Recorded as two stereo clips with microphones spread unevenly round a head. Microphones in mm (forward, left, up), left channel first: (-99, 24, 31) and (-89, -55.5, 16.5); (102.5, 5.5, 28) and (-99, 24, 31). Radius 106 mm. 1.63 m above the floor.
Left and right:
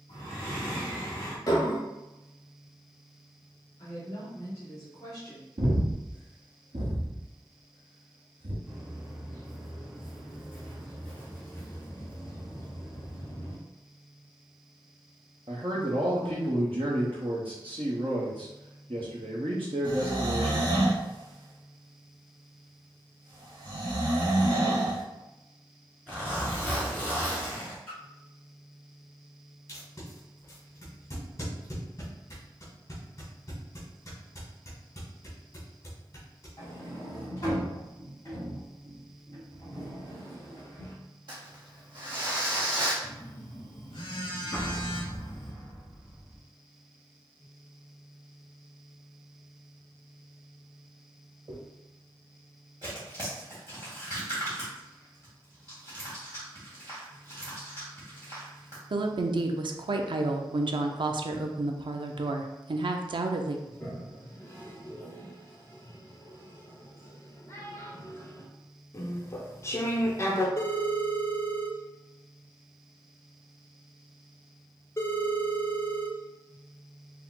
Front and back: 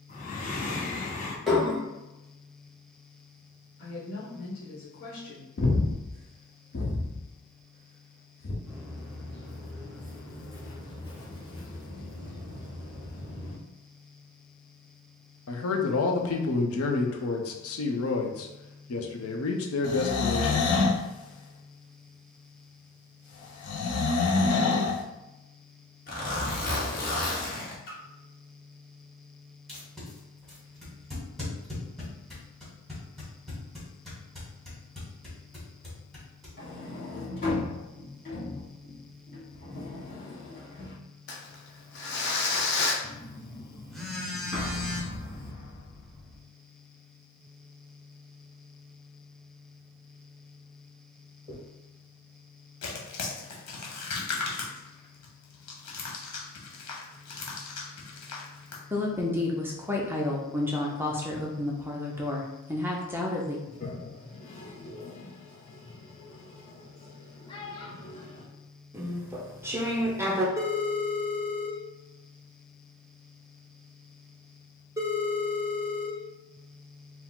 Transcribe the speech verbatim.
I had not meant it as a question. I heard that all the people who journeyed towards Sea Roads yesterday reached their destination. Philip indeed was quite idle when John Foster opened the parlor door, and half-doubtedly chewing at the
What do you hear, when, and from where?
0.1 s breathing: 50° left, 1.0 m
1.5 s dishes clattering: 85° left, 1.2 m
3.8 s a woman speaking: 35° left, 1.3 m
5.6 s breathing: 50° right, 0.8 m
8.7 s footsteps: 105° right, 1.7 m; by 13.6 s 45° left, 2.5 m
15.5 s a man speaking: 30° right, 0.6 m
19.8 s snoring: 20° right, 1.0 m
26.1 s a zipper: 10° left, 1.1 m
27.9 s a splash: 15° left, 1.1 m
29.7 s tape being pulled: 85° left, 1.8 m
36.6 s a sliding door: 40° left, 2.0 m
41.3 s crumpling: 40° right, 0.8 m
43.0 s a phone buzzing: 85° left, 0.9 m
44.5 s an explosion: 100° left, 1.4 m
51.5 s a dropped coin: 115° right, 1.2 m
52.8 s tearing paper: 10° right, 1.1 m
58.9 s a woman speaking: 105° right, 0.6 m
63.7 s a toilet flushing: 45° left, 0.7 m
67.5 s a child speaking: 55° left, 0.8 m
68.9 s chewing: 100° left, 0.5 m
70.6 s a phone ringing: 105° left, 0.6 m